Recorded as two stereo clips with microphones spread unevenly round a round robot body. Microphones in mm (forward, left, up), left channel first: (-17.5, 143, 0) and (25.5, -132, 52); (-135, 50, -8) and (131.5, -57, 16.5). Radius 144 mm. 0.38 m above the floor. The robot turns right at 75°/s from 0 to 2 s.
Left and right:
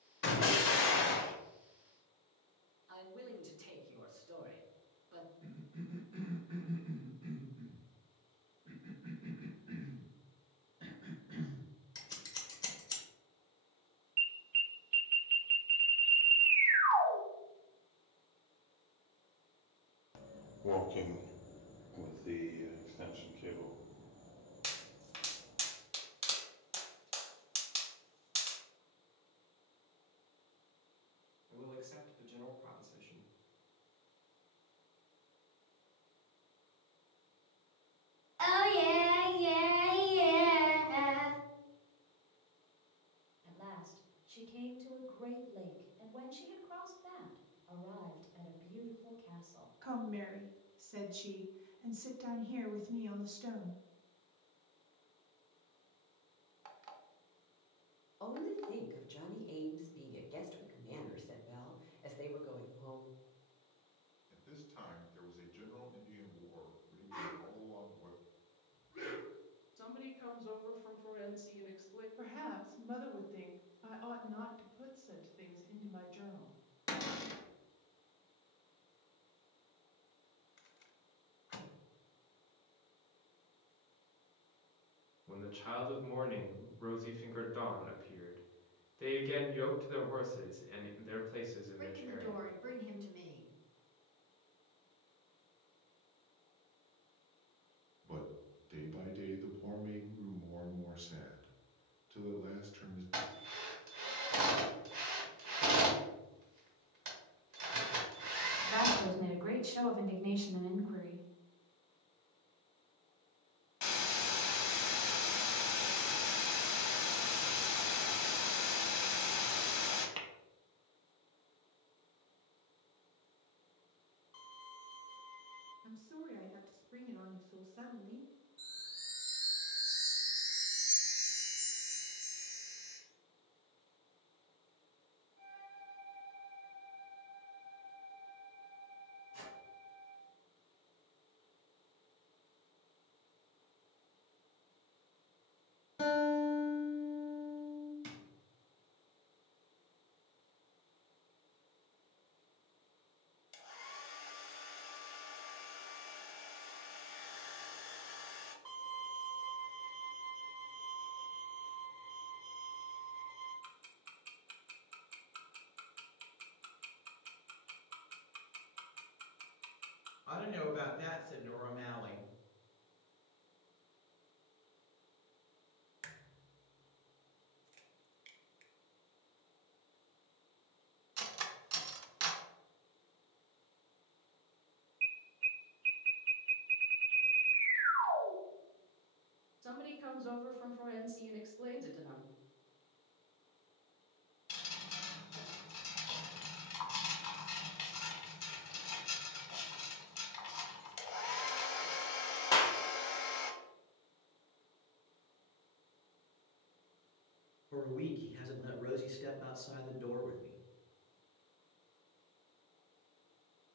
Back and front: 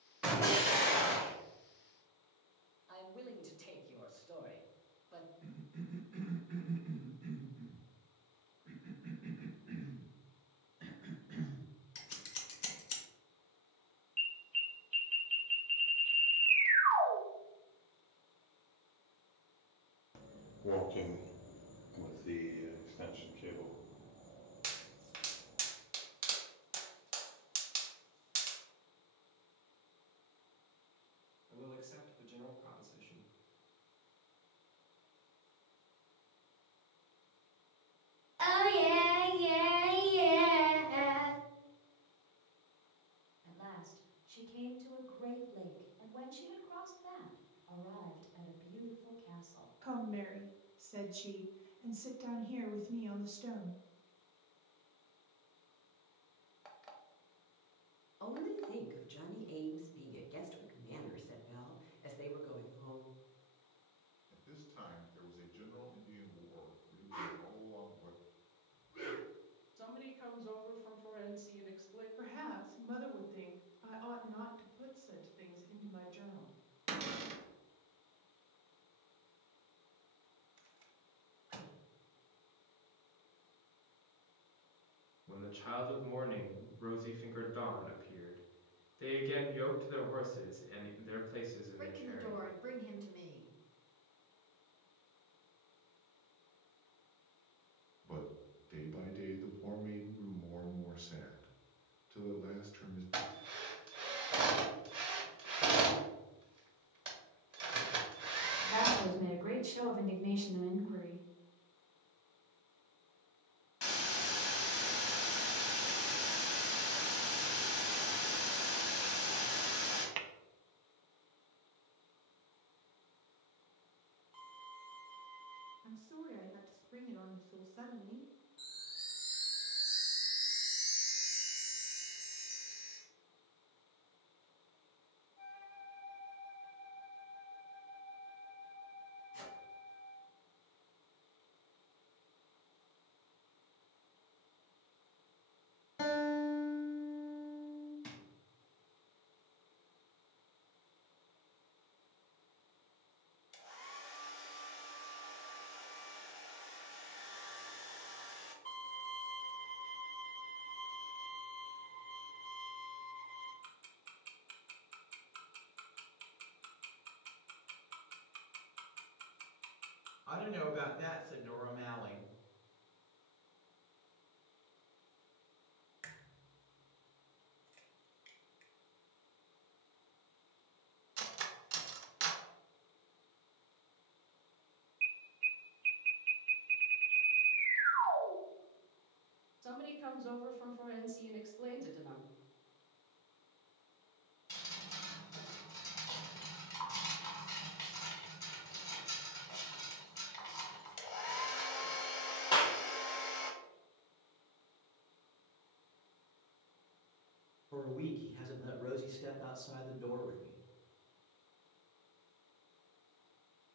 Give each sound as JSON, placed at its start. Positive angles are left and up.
{"t": 0.2, "sound": "an explosion", "azimuth_deg": 65, "distance_m": 0.8}
{"t": 2.9, "sound": "a man speaking", "azimuth_deg": -115, "distance_m": 1.1}
{"t": 5.4, "sound": "a cough", "azimuth_deg": -15, "distance_m": 0.8}
{"t": 11.9, "sound": "scissors", "azimuth_deg": 165, "distance_m": 0.8}
{"t": 14.2, "sound": "an alarm", "azimuth_deg": -90, "distance_m": 0.8}
{"t": 20.1, "sound": "footsteps", "azimuth_deg": 90, "distance_m": 0.9}
{"t": 24.6, "sound": "a pop", "azimuth_deg": -20, "distance_m": 0.9}
{"t": 31.5, "sound": "a man speaking", "azimuth_deg": -75, "distance_m": 1.1}
{"t": 38.4, "sound": "singing", "azimuth_deg": -90, "distance_m": 1.6}
{"t": 43.4, "sound": "a woman speaking", "azimuth_deg": -10, "distance_m": 1.5}
{"t": 49.8, "sound": "a woman speaking", "azimuth_deg": -75, "distance_m": 0.8}
{"t": 56.6, "sound": "an alarm clock", "azimuth_deg": -115, "distance_m": 0.6}
{"t": 58.2, "sound": "a woman speaking", "azimuth_deg": 155, "distance_m": 1.0}
{"t": 64.3, "sound": "a man speaking", "azimuth_deg": 175, "distance_m": 1.5}
{"t": 67.1, "sound": "a whoosh", "azimuth_deg": -165, "distance_m": 1.8}
{"t": 69.8, "sound": "a woman speaking", "azimuth_deg": 80, "distance_m": 1.1}
{"t": 72.2, "sound": "a woman speaking", "azimuth_deg": -25, "distance_m": 1.5}
{"t": 76.9, "sound": "a cupboard door", "azimuth_deg": 40, "distance_m": 0.6}
{"t": 80.6, "sound": "a rattle", "azimuth_deg": 55, "distance_m": 1.0}
{"t": 85.3, "sound": "a man speaking", "azimuth_deg": 180, "distance_m": 1.7}
{"t": 91.8, "sound": "a woman speaking", "azimuth_deg": -80, "distance_m": 1.4}
{"t": 98.0, "sound": "a man speaking", "azimuth_deg": -140, "distance_m": 0.9}
{"t": 103.1, "sound": "a drill", "azimuth_deg": -95, "distance_m": 1.3}
{"t": 108.6, "sound": "a woman speaking", "azimuth_deg": -80, "distance_m": 1.2}
{"t": 113.8, "sound": "a hiss", "azimuth_deg": 120, "distance_m": 0.8}
{"t": 120.2, "sound": "tapping", "azimuth_deg": -10, "distance_m": 0.6}
{"t": 124.3, "sound": "a violin", "azimuth_deg": 65, "distance_m": 0.8}
{"t": 125.8, "sound": "a woman speaking", "azimuth_deg": -45, "distance_m": 0.8}
{"t": 128.6, "sound": "a chime", "azimuth_deg": -165, "distance_m": 2.0}
{"t": 135.4, "sound": "a flute", "azimuth_deg": -140, "distance_m": 1.5}
{"t": 139.3, "sound": "a whoosh", "azimuth_deg": -150, "distance_m": 1.7}
{"t": 146.0, "sound": "a guitar", "azimuth_deg": 170, "distance_m": 0.7}
{"t": 148.0, "sound": "a drawer", "azimuth_deg": -115, "distance_m": 0.8}
{"t": 153.5, "sound": "a hair dryer", "azimuth_deg": 105, "distance_m": 0.8}
{"t": 158.7, "sound": "a violin", "azimuth_deg": -155, "distance_m": 1.8}
{"t": 163.6, "sound": "ticking", "azimuth_deg": -50, "distance_m": 0.7}
{"t": 170.3, "sound": "a woman speaking", "azimuth_deg": 80, "distance_m": 1.5}
{"t": 176.0, "sound": "a crack", "azimuth_deg": -105, "distance_m": 0.6}
{"t": 181.2, "sound": "cutlery clinking", "azimuth_deg": -55, "distance_m": 0.5}
{"t": 185.0, "sound": "an alarm", "azimuth_deg": -40, "distance_m": 0.9}
{"t": 189.6, "sound": "a woman speaking", "azimuth_deg": -45, "distance_m": 1.1}
{"t": 194.5, "sound": "dripping", "azimuth_deg": 80, "distance_m": 1.0}
{"t": 201.0, "sound": "a hair dryer", "azimuth_deg": 125, "distance_m": 0.7}
{"t": 202.5, "sound": "a clap", "azimuth_deg": 120, "distance_m": 0.6}
{"t": 207.7, "sound": "a man speaking", "azimuth_deg": 90, "distance_m": 1.3}